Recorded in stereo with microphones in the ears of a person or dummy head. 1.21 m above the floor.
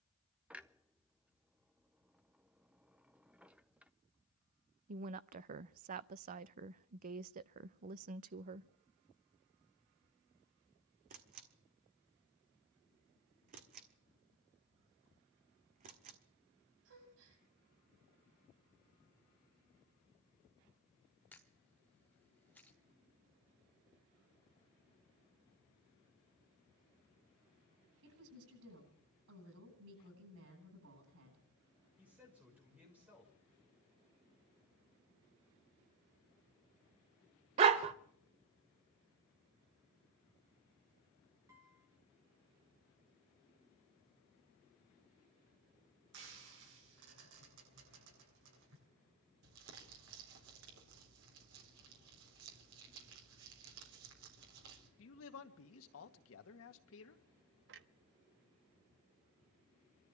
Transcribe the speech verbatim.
He went up to her, sat beside her, gazed at her, listened to her. It was Mister Dill, a little, meek-looking man with a bald head. He said so to me himself. Do you live on bees altogether? Asked Peter.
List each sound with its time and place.
0.5 s a clunk: 10° right (ahead or behind), 0.6 m
4.9 s a woman speaking: 45° right (ahead or behind), 0.6 m
11.1 s a camera shutter: 50° right (ahead or behind), 1.8 m
16.9 s a gasp: 70° right (ahead or behind), 8 m
21.3 s a camera shutter: 5° left (ahead or behind), 1.3 m
28.0 s a woman speaking: 75° right (ahead or behind), 9.5 m
32.0 s a man speaking: 10° right (ahead or behind), 6 m
37.6 s a dog barking: 40° right (ahead or behind), 1.1 m
41.5 s a guitar: 20° right (ahead or behind), 4 m
46.1 s frying: 65° right (ahead or behind), 9.5 m
49.4 s crumpling: 75° right (ahead or behind), 4 m
55.0 s a man speaking: 80° left, 1.9 m
57.7 s a clunk: 70° right (ahead or behind), 0.9 m